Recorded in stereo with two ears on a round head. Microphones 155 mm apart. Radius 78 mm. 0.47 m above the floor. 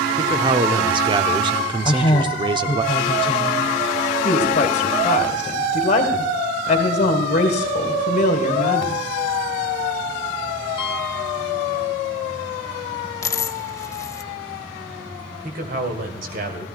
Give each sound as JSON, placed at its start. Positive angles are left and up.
{"t": 0.2, "sound": "a man speaking", "side_deg": -30, "distance_m": 0.7}
{"t": 1.8, "sound": "a woman speaking", "side_deg": 30, "distance_m": 1.5}
{"t": 4.2, "sound": "a woman speaking", "side_deg": 45, "distance_m": 2.5}
{"t": 10.8, "sound": "a piano", "side_deg": 30, "distance_m": 1.4}
{"t": 13.2, "sound": "a dropped coin", "side_deg": 15, "distance_m": 0.8}
{"t": 15.4, "sound": "a man speaking", "side_deg": -55, "distance_m": 2.5}